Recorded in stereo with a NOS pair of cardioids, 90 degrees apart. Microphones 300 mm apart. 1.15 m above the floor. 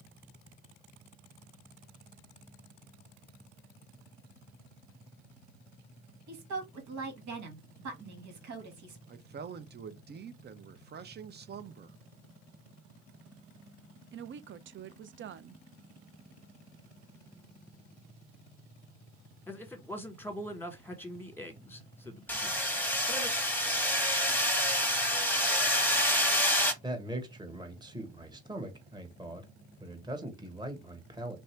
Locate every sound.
6.3 s a woman speaking: 70° right, 1.6 m
9.1 s a man speaking: 35° right, 0.6 m
14.1 s a woman speaking: 40° right, 0.5 m
19.5 s a man speaking: 5° left, 1.2 m
22.3 s hammering: 5° left, 1.0 m
26.8 s a man speaking: 15° right, 1.3 m